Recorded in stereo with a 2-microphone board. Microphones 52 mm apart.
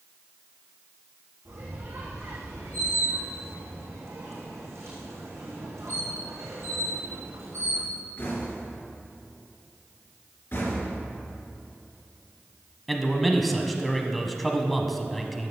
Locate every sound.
1.4 s a squeak: 70° right (ahead or behind), 4 m
8.2 s knocking: 55° left (ahead or behind), 3 m
12.9 s a man speaking: 5° left (ahead or behind), 1.1 m